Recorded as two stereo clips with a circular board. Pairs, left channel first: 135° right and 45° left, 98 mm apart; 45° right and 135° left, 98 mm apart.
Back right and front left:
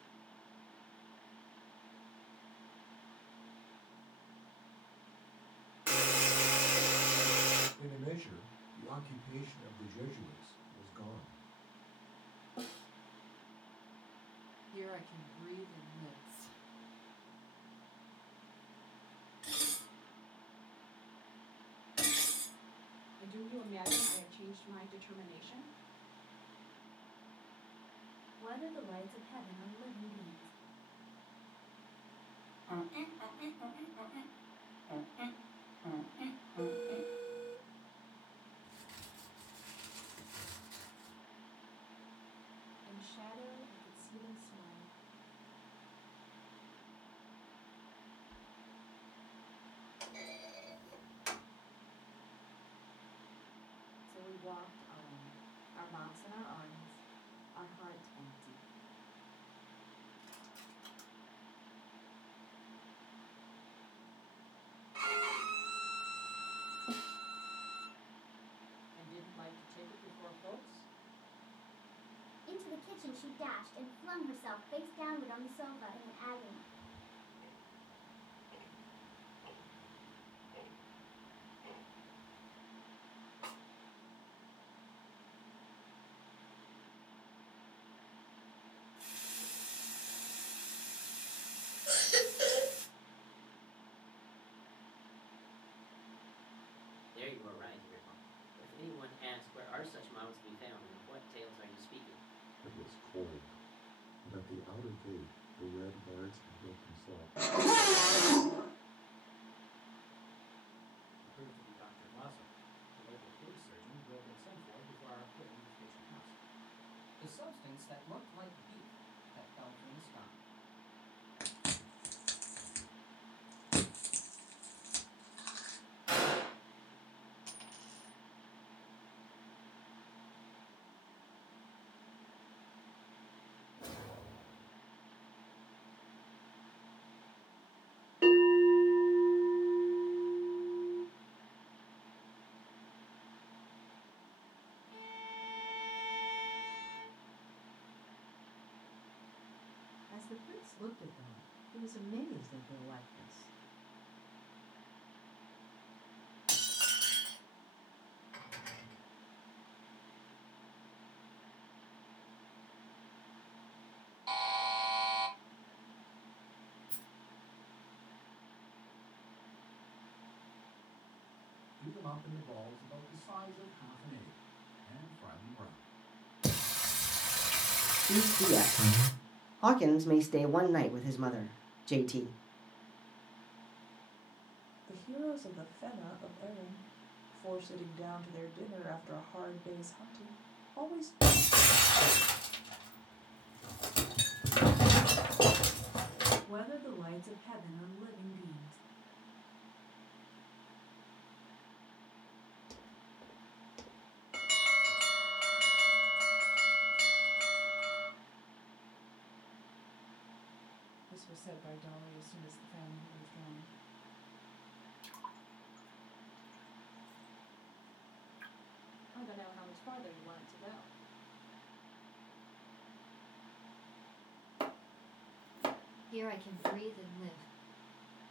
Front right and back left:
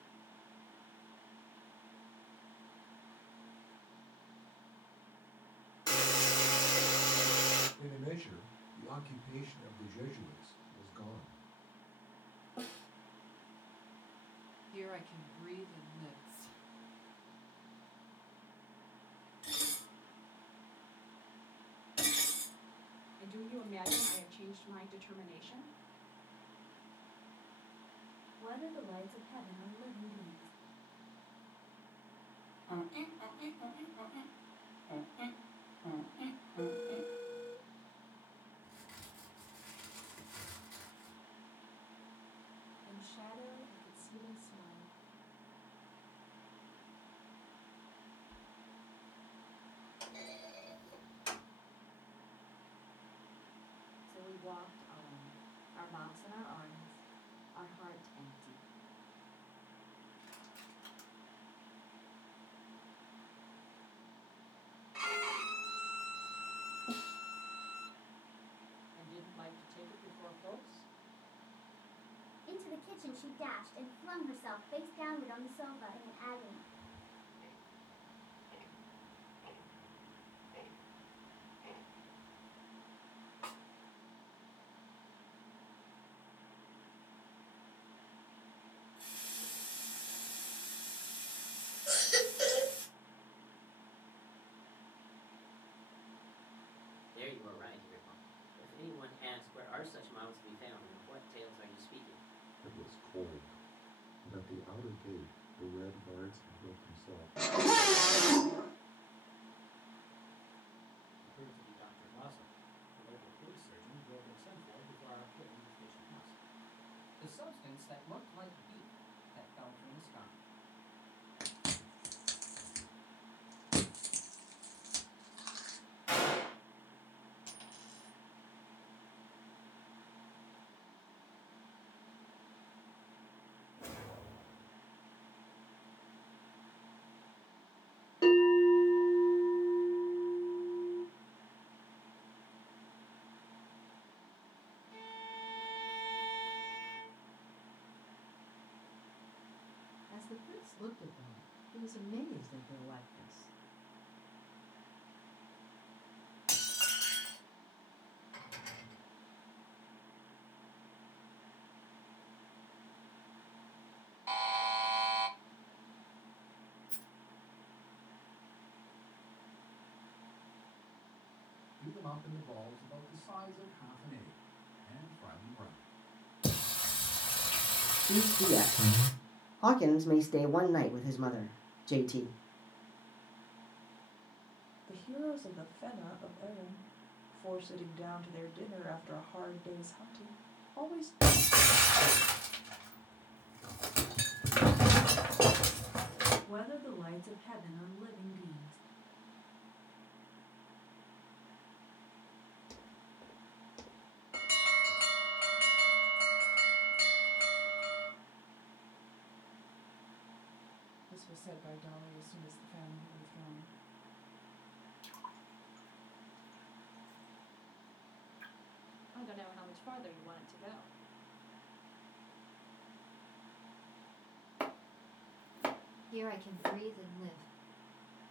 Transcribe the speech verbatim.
In a measure, the occupation of the Jesuits was gone. Here I can breathe in midst. And do you imagine I have changed my determination? What are the lights of heaven on living beings? In shadow, I could see them smile. So we walked on, our mops in our arms, our hearts empty. And didn't like to take it before folks? Into the kitchen she dashed and flung herself face downward on the sofa in an agony. There you are right, Grandpa. If anyone asks where are such models to be found and of what tales are you speaking? It was cold, and at the outer gate, the red guards had built himself. Appears to be Doctor Lassa, the local police surgeon who had been sent for before our appearing to the station house. The substance that looked like beef that fell from the sky. As the prince looked at them, he was amazed at their likeness. Beat them up into balls about the size of half an egg, and fry them brown. P S Hawkins may stay one night with his mother, J T. The heroes of the Fena of Erin, before sitting down to their dinner after a hard day's hunting, always... What are the lights of heaven on living beings? This was said by Dolly as soon as the family returned. I don't know how much farther you want it to go. Here I can breathe and live.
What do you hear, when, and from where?
5.9 s a buzzer: 20° right, 0.9 m
7.8 s a man speaking: straight ahead, 1.4 m
12.6 s a snare drum: 115° right, 0.7 m
14.7 s a woman speaking: 55° left, 0.6 m
16.2 s whispering: 50° right, 1.8 m
19.4 s dishes clattering: 50° right, 1.3 m
23.2 s a woman speaking: 45° left, 1.4 m
28.4 s a woman speaking: 115° left, 0.9 m
32.7 s a squeak: 30° right, 1.2 m
36.6 s a phone ringing: 60° left, 1.2 m
38.6 s a crack: 35° left, 1.7 m
42.9 s a woman speaking: 25° right, 0.7 m
48.3 s a whoosh: 15° left, 1.9 m
50.0 s a clunk: 45° right, 1.6 m
54.1 s a woman speaking: 120° right, 0.7 m
60.2 s crushing: 15° left, 1.7 m
64.9 s a violin: 55° left, 1.6 m
66.9 s a snare drum: 40° right, 1.0 m
69.0 s a woman speaking: 65° left, 0.9 m
72.5 s a woman speaking: 10° left, 1.0 m
76.7 s ticking: 25° left, 1.6 m
83.4 s a snare drum: 20° left, 1.8 m
89.0 s a running tap: 35° right, 0.7 m
91.9 s a baby crying: 45° left, 1.3 m
97.2 s a man speaking: 75° right, 1.2 m
102.6 s a man speaking: 115° right, 0.9 m
107.4 s a scream: 120° right, 0.8 m
111.2 s a man speaking: 55° right, 1.7 m
117.2 s a man speaking: 20° left, 1.8 m
121.4 s chewing: 170° left, 0.6 m
126.1 s a gunshot: 25° left, 1.9 m
127.5 s a dropped coin: 55° right, 1.6 m
133.8 s a whoosh: 100° right, 0.5 m
138.2 s a bell: 15° right, 1.3 m
144.9 s a violin: 30° left, 1.5 m
150.1 s a woman speaking: straight ahead, 0.9 m
156.5 s dishes clattering: 10° left, 0.6 m
158.3 s dishes clattering: 65° right, 1.0 m
164.3 s a buzzer: 75° left, 0.5 m
166.9 s a rattle: 10° left, 1.3 m
171.8 s a man speaking: 20° left, 1.7 m
176.4 s singing: 40° right, 0.5 m
178.1 s a man speaking: 45° right, 0.6 m
184.9 s a woman speaking: 25° left, 0.7 m
191.2 s breaking glass: 160° right, 0.6 m
196.4 s a woman speaking: 30° left, 0.9 m
202.7 s footsteps: 90° right, 1.1 m; by 205.1 s 5° left, 1.3 m
204.3 s an alarm: 115° left, 1.0 m
211.1 s a woman speaking: 125° left, 1.0 m
215.0 s a splash: 30° right, 0.8 m
219.1 s a woman speaking: 130° right, 0.6 m
224.6 s chopping: 65° left, 0.5 m
226.1 s a woman speaking: 150° left, 0.6 m